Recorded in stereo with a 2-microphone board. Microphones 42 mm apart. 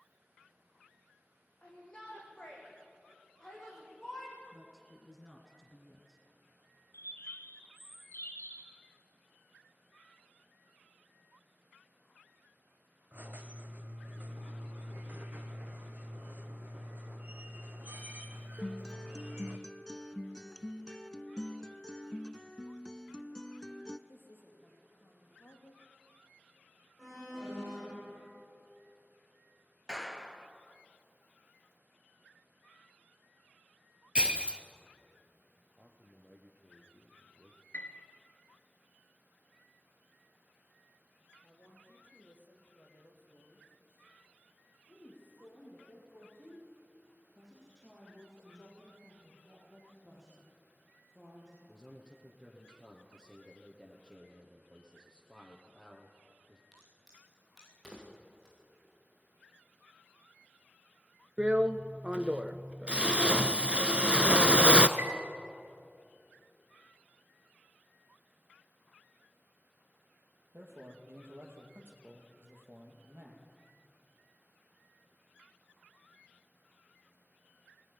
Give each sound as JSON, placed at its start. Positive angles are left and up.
{"t": 1.6, "sound": "a shout", "side_deg": 25, "distance_m": 7.0}
{"t": 4.5, "sound": "a woman speaking", "side_deg": 5, "distance_m": 1.9}
{"t": 6.9, "sound": "a bird", "side_deg": 65, "distance_m": 1.7}
{"t": 13.1, "sound": "a squeak", "side_deg": -55, "distance_m": 1.3}
{"t": 18.6, "sound": "a guitar", "side_deg": 20, "distance_m": 0.6}
{"t": 24.1, "sound": "a woman speaking", "side_deg": 70, "distance_m": 5.0}
{"t": 27.0, "sound": "an alarm", "side_deg": 15, "distance_m": 9.5}
{"t": 29.9, "sound": "a clap", "side_deg": -15, "distance_m": 1.5}
{"t": 34.1, "sound": "breaking glass", "side_deg": -30, "distance_m": 1.3}
{"t": 35.8, "sound": "a man speaking", "side_deg": -30, "distance_m": 3.0}
{"t": 37.7, "sound": "a piano", "side_deg": 45, "distance_m": 1.7}
{"t": 41.4, "sound": "a woman speaking", "side_deg": 50, "distance_m": 4.0}
{"t": 44.9, "sound": "a woman speaking", "side_deg": 55, "distance_m": 6.0}
{"t": 47.3, "sound": "a woman speaking", "side_deg": -5, "distance_m": 6.0}
{"t": 51.7, "sound": "a man speaking", "side_deg": 15, "distance_m": 3.0}
{"t": 56.7, "sound": "a crack", "side_deg": 5, "distance_m": 6.5}
{"t": 61.4, "sound": "a drill", "side_deg": -30, "distance_m": 0.7}
{"t": 65.0, "sound": "a piano", "side_deg": -55, "distance_m": 2.5}
{"t": 70.5, "sound": "a man speaking", "side_deg": -70, "distance_m": 4.0}